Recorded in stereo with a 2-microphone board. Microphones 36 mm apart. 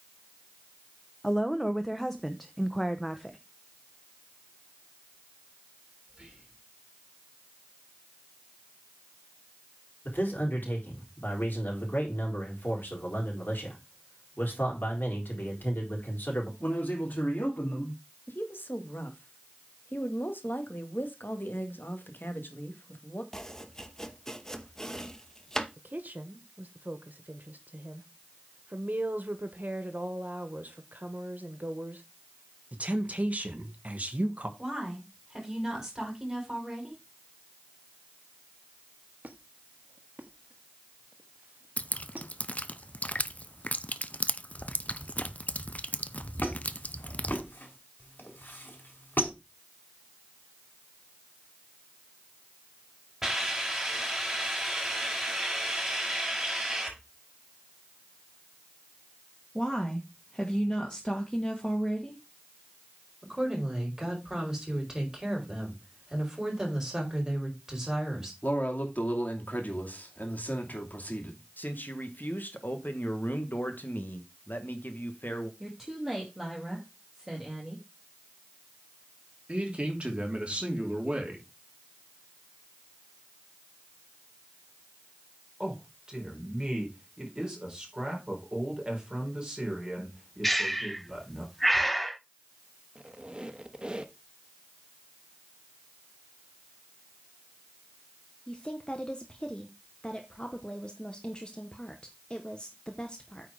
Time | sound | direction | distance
1.2 | a woman speaking | 5° left (ahead or behind) | 0.7 m
6.1 | whispering | 25° right (ahead or behind) | 4.5 m
10.1 | a man speaking | 70° left (ahead or behind) | 4 m
16.6 | a man speaking | 75° left (ahead or behind) | 3 m
18.3 | a woman speaking | 80° left | 1.7 m
23.3 | chopping | 15° left (ahead or behind) | 0.8 m
25.8 | a woman speaking | 60° right (ahead or behind) | 1.3 m
32.7 | a woman speaking | 45° right (ahead or behind) | 1.4 m
34.6 | a woman speaking | 20° right (ahead or behind) | 5.5 m
39.2 | a squeak | 60° right (ahead or behind) | 1.1 m
41.8 | dripping | 50° left (ahead or behind) | 0.6 m
46.4 | a squeak | 75° left (ahead or behind) | 4.5 m
53.2 | a hiss | 15° right (ahead or behind) | 5 m
59.5 | a woman speaking | 25° left (ahead or behind) | 1.8 m
63.2 | a woman speaking | 20° right (ahead or behind) | 5 m
68.4 | a man speaking | 55° left (ahead or behind) | 2.5 m
71.6 | a man speaking | 70° left (ahead or behind) | 1.4 m
75.6 | a woman speaking | 15° right (ahead or behind) | 2.5 m
79.5 | a man speaking | 35° right (ahead or behind) | 3 m
85.6 | a man speaking | 25° right (ahead or behind) | 4.5 m
90.4 | breathing | centre (ahead or behind) | 0.5 m
93.0 | a squeak | 30° right (ahead or behind) | 1.0 m
98.5 | a woman speaking | 25° left (ahead or behind) | 1.1 m